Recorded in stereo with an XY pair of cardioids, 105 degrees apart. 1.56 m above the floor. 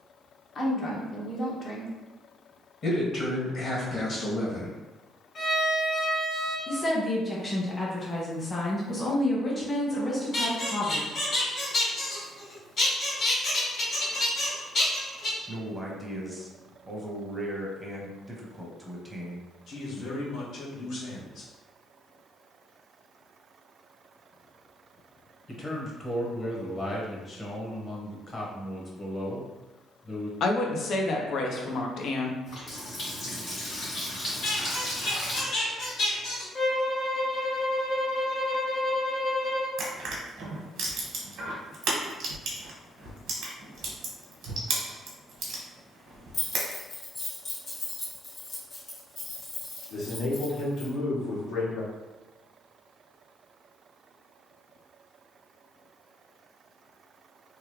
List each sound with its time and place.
0.6 s a woman speaking: 45° left, 1.0 m
2.8 s a man speaking: 50° left, 1.7 m
5.3 s a violin: 55° left, 1.6 m
6.7 s a woman speaking: 25° left, 1.3 m
10.3 s a squeak: 45° left, 1.9 m
15.5 s a man speaking: 10° right, 0.9 m
19.7 s a man speaking: 60° left, 1.1 m
25.5 s a man speaking: 25° left, 1.1 m
30.4 s a woman speaking: 60° left, 0.7 m
32.4 s a running tap: 60° left, 1.7 m
34.4 s a squeak: 70° left, 1.6 m
36.5 s a violin: 25° left, 0.6 m
39.8 s crushing: 70° right, 1.1 m
46.3 s keys jangling: 50° left, 1.8 m
49.9 s a man speaking: 70° left, 1.5 m